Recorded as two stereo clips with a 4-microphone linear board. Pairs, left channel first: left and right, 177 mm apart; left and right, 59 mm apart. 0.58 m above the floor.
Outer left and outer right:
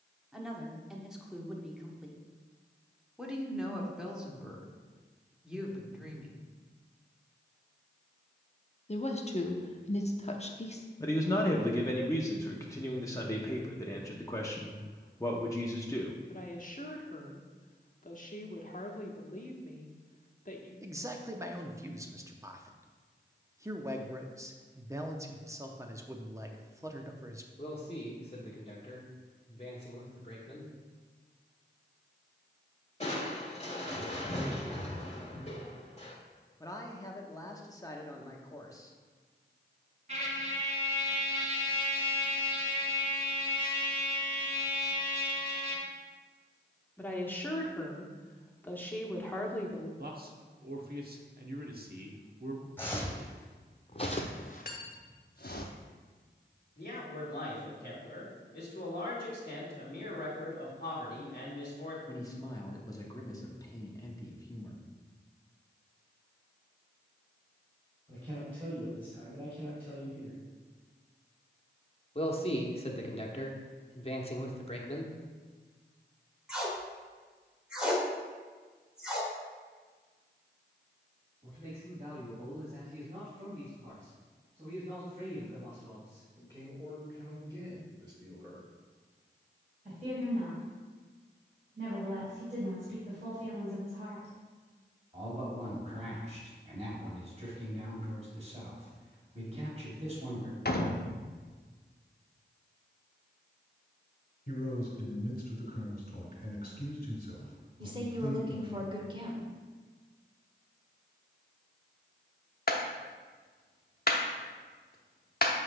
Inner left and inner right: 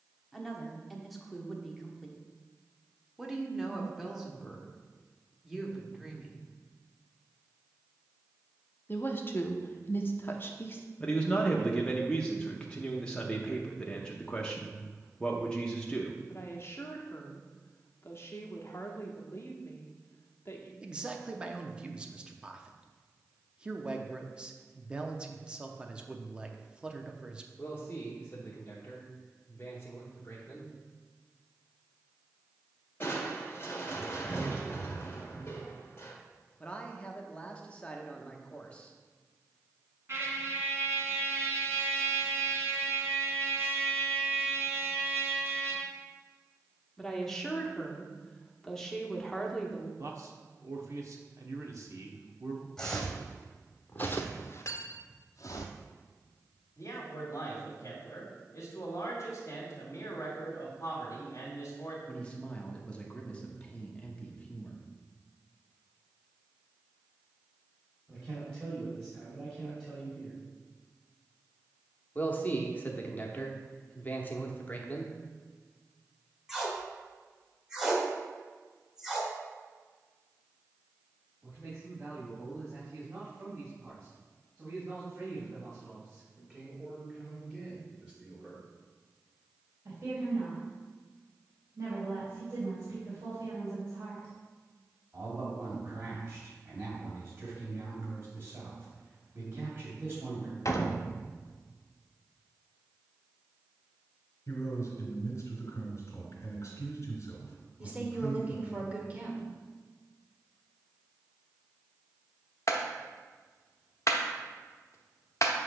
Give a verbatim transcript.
another, and this clue would be complete. What do you know of Felsenburgh? You've been dreaming. It was true, and its touch tasted. But he was not able to give any reasons for continuing the Sunday paper that answered the question, what would Jesus do? But I assured her, though she would hardly believe me, that you. Exactly my own views, Mister Moffat. Here Wag rose, and balancing himself on his wooden leg, fluttered over his. We'll see, said the conductor, advancing with the brakeman. But I have at last decided on my course. But I assured her, though she would hardly believe. Thus, Orpheus and Eurydice were. The outward life of Kepler is to a large extent a mere record of poverty and misfortune. When he smiled, it was a grimace of pain empty of humor. I cannot tell you at this time, and I cannot tell you here. We'll see, said the conductor, advancing with the brakeman. What makes him valuable is that he is not from these parts, so he is not afraid of the Nostrovs. The king ordered him again, Miss Theodore. I fear him not. Nevertheless, he did not speak the full feelings of his heart. All but one crashed, and that one is drifting down towards the south. We captured this one where Heroes in the midst of the colonel's talk had excused himself. You say you were looking for a good kill.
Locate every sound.
0.3 s a woman speaking: centre (ahead or behind), 1.1 m
3.2 s a woman speaking: 5° right (ahead or behind), 1.2 m
8.9 s a woman speaking: 35° left (ahead or behind), 0.7 m
11.0 s a man speaking: 15° left (ahead or behind), 0.7 m
16.3 s a woman speaking: 45° left (ahead or behind), 1.0 m
20.8 s a man speaking: 15° right (ahead or behind), 0.6 m
27.6 s a man speaking: 30° left (ahead or behind), 1.1 m
33.0 s crushing: 35° left (ahead or behind), 1.5 m
36.6 s a man speaking: 20° left (ahead or behind), 0.8 m
40.1 s a trumpet: 40° right (ahead or behind), 1.5 m
47.0 s a woman speaking: 10° left (ahead or behind), 1.1 m
50.0 s a man speaking: 55° right (ahead or behind), 1.0 m
52.8 s footsteps: 10° left (ahead or behind), 1.4 m; by 55.6 s 55° left (ahead or behind), 1.0 m
54.6 s cutlery clinking: 55° left (ahead or behind), 0.9 m
56.8 s a man speaking: 50° left (ahead or behind), 1.9 m
62.1 s a man speaking: 20° left (ahead or behind), 1.0 m
68.1 s a man speaking: 30° right (ahead or behind), 2.5 m
72.2 s a man speaking: 30° left (ahead or behind), 1.0 m
76.5 s tape being pulled: 5° right (ahead or behind), 1.3 m
81.4 s a man speaking: 50° right (ahead or behind), 3 m
86.4 s a man speaking: 25° right (ahead or behind), 2 m
89.8 s a woman speaking: 40° right (ahead or behind), 2.5 m
95.1 s a man speaking: 35° right (ahead or behind), 3 m
100.7 s a door slam: 60° left (ahead or behind), 0.7 m
104.5 s a man speaking: 55° left (ahead or behind), 2 m
107.8 s a woman speaking: 25° right (ahead or behind), 1.5 m
112.7 s a clap: 55° left (ahead or behind), 0.9 m